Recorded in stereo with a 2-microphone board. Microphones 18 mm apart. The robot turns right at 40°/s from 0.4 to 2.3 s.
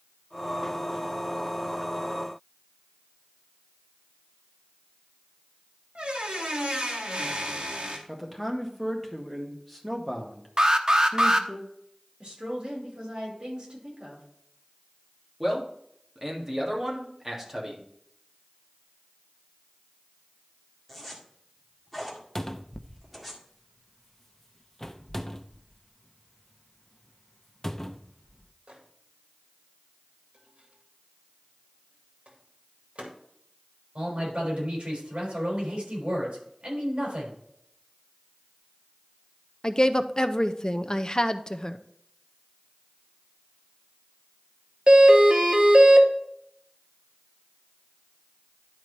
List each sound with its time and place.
6.0 s a squeak: 70° right (ahead or behind), 1.8 m
8.1 s a man speaking: 5° left (ahead or behind), 1.9 m
10.6 s an alarm: 40° right (ahead or behind), 0.8 m
12.2 s a woman speaking: 40° right (ahead or behind), 4 m
15.4 s a man speaking: 10° right (ahead or behind), 2.5 m
20.9 s a zipper: 5° left (ahead or behind), 1.8 m
22.4 s a cupboard door: 10° left (ahead or behind), 0.6 m
28.7 s a microwave: 80° right, 1.8 m
34.0 s a man speaking: 60° right (ahead or behind), 5 m
39.6 s a woman speaking: 40° left (ahead or behind), 0.6 m
44.9 s a doorbell: 65° right (ahead or behind), 1.4 m